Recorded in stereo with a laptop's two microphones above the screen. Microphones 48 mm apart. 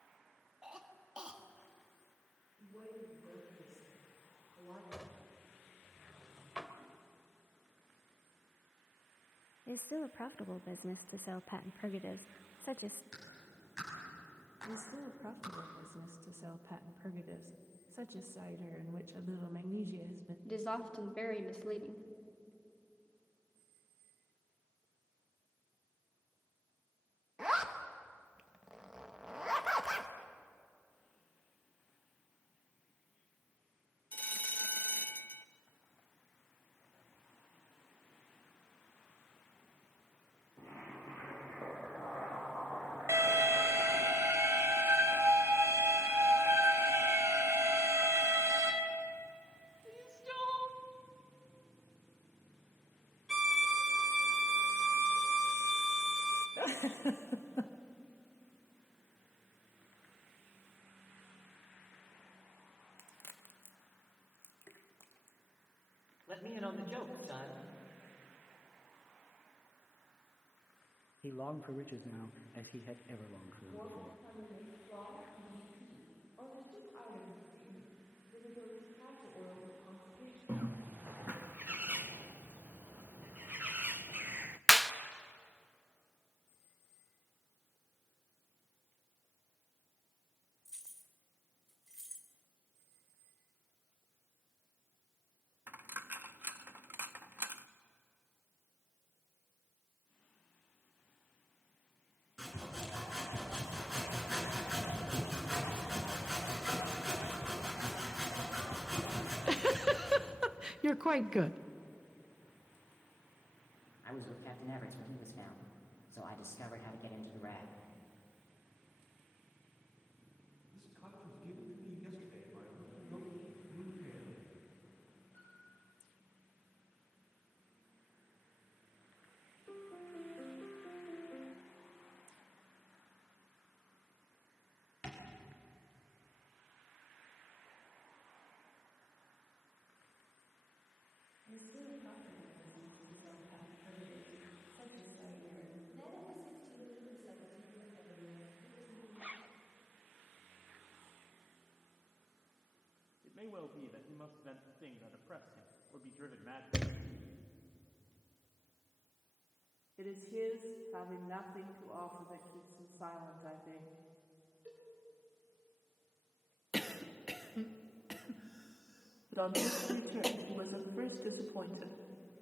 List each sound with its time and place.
0.6 s a cough: 20° right (ahead or behind), 1.8 m
2.6 s a woman speaking: 15° left (ahead or behind), 5 m
4.9 s a drawer: 5° right (ahead or behind), 1.8 m
9.7 s a woman speaking: 40° left (ahead or behind), 0.5 m
13.1 s a clap: 10° left (ahead or behind), 7 m
14.7 s a woman speaking: 65° right (ahead or behind), 1.5 m
20.4 s a woman speaking: 20° left (ahead or behind), 2 m
27.4 s a zipper: 15° right (ahead or behind), 1.0 m
34.1 s a bell: 40° left (ahead or behind), 0.6 m
40.6 s boiling: 85° left, 7 m
43.1 s an alarm: 65° right (ahead or behind), 2 m
49.9 s crying: 15° right (ahead or behind), 1.0 m
53.3 s a violin: 10° right (ahead or behind), 3 m
56.6 s a giggle: 75° left (ahead or behind), 1.1 m
63.0 s a crack: 50° left (ahead or behind), 1.3 m
66.3 s a man speaking: 30° right (ahead or behind), 4 m
71.2 s a man speaking: 35° left (ahead or behind), 1.3 m
73.7 s a woman speaking: 45° left (ahead or behind), 4.5 m
80.5 s a bird: 40° right (ahead or behind), 0.5 m
84.7 s a clap: centre (ahead or behind), 0.7 m
90.7 s keys jangling: 10° right (ahead or behind), 1.1 m
95.7 s a dropped coin: 45° right (ahead or behind), 0.7 m
102.4 s sawing: 10° left (ahead or behind), 8 m
109.2 s a giggle: 15° right (ahead or behind), 0.7 m
114.0 s a man speaking: 70° left (ahead or behind), 3 m
120.7 s a man speaking: centre (ahead or behind), 7.5 m
125.3 s a piano: 50° left (ahead or behind), 7 m
129.7 s a piano: 40° left (ahead or behind), 0.8 m
135.0 s tapping: 25° left (ahead or behind), 3.5 m
141.5 s a woman speaking: 45° left (ahead or behind), 7 m
145.9 s a woman speaking: 5° left (ahead or behind), 8 m
149.2 s a zipper: 30° right (ahead or behind), 1.0 m
153.2 s a man speaking: 25° right (ahead or behind), 1.7 m
156.7 s a thud: 15° right (ahead or behind), 1.1 m
160.0 s a woman speaking: 30° right (ahead or behind), 2 m
164.7 s a cowbell: 25° right (ahead or behind), 4.5 m
166.7 s a cough: 10° right (ahead or behind), 1.9 m
169.3 s a woman speaking: 60° right (ahead or behind), 2 m